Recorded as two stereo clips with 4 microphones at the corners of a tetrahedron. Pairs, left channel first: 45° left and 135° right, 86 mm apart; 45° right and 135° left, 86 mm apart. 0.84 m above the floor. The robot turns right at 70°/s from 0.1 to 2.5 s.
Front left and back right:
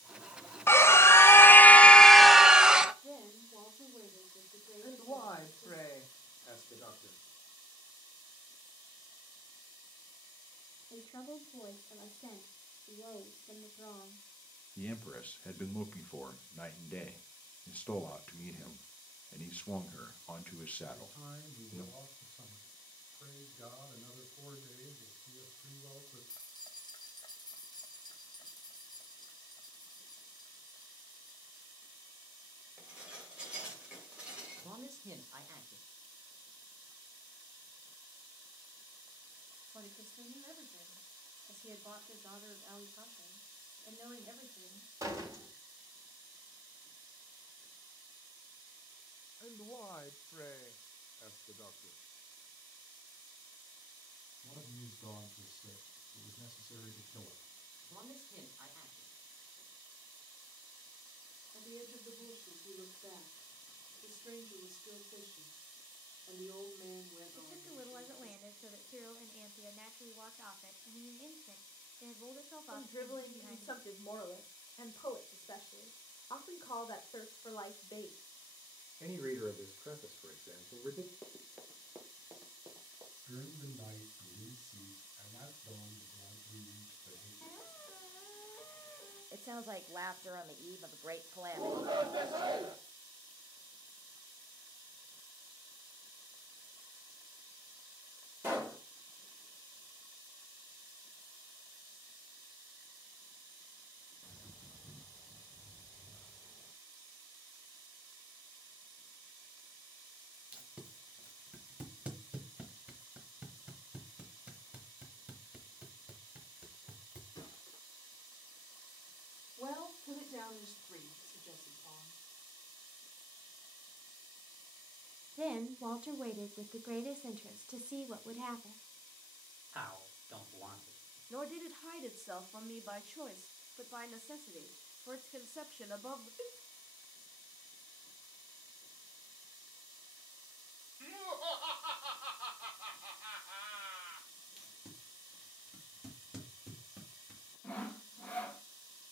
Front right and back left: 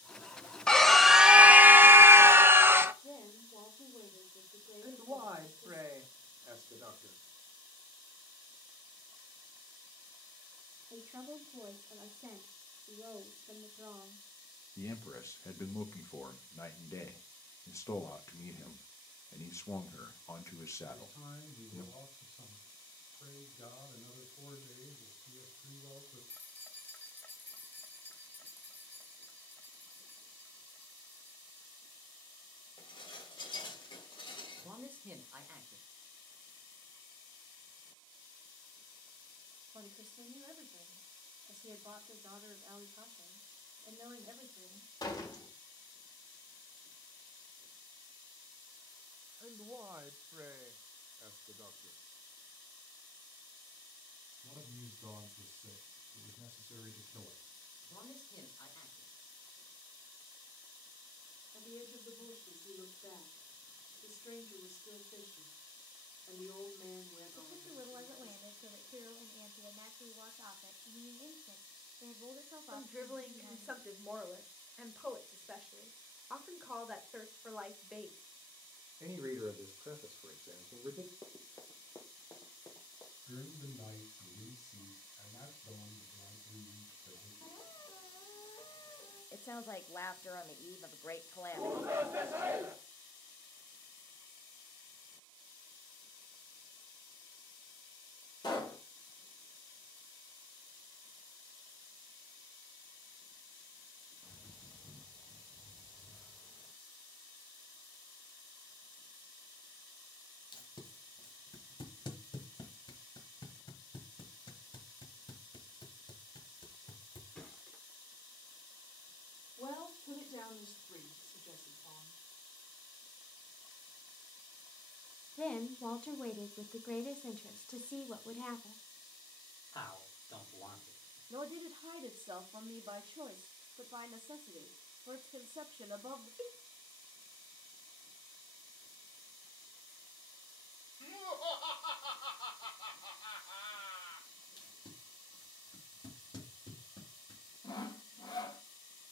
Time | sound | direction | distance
0.7 | a scream | 25° left | 0.5 m
3.0 | a woman speaking | 50° right | 2.5 m
4.8 | a man speaking | 90° left | 1.4 m
10.9 | a woman speaking | 75° left | 1.3 m
14.8 | a man speaking | 20° right | 0.8 m
20.8 | a man speaking | 35° right | 2.5 m
26.3 | keys jangling | 20° left | 0.7 m
32.8 | dishes clattering | 60° right | 2 m
34.6 | a man speaking | 170° right | 1.2 m
39.7 | a woman speaking | 170° left | 1.5 m
45.0 | a door slam | 85° right | 3 m
49.4 | a man speaking | 90° left | 0.5 m
54.4 | a man speaking | 80° left | 1.9 m
57.8 | a man speaking | 75° right | 3 m
61.5 | a woman speaking | 95° right | 2.5 m
67.4 | a woman speaking | 140° left | 1.2 m
72.7 | a woman speaking | 50° left | 1.4 m
79.0 | a man speaking | 175° left | 1.1 m
81.2 | running footsteps | 15° right | 0.9 m
83.3 | a man speaking | 85° right | 3.5 m
87.4 | a squeak | 20° right | 1.3 m
89.3 | a woman speaking | 95° right | 0.7 m
91.5 | a shout | 165° right | 1.5 m
98.4 | a pop | 70° right | 2.5 m
104.2 | a bird | 20° left | 0.5 m
110.5 | tape being pulled | 60° right | 1.2 m
117.3 | a thud | 35° left | 1.2 m
119.6 | a woman speaking | 50° right | 3 m
125.4 | a woman speaking | 90° right | 0.8 m
129.7 | a man speaking | 65° right | 2.5 m
131.3 | a woman speaking | 140° left | 1.1 m
136.4 | a cowbell | 165° right | 1.0 m
141.0 | laughter | 65° right | 3 m
144.6 | tape being pulled | 50° right | 2 m
147.6 | sawing | 25° right | 0.8 m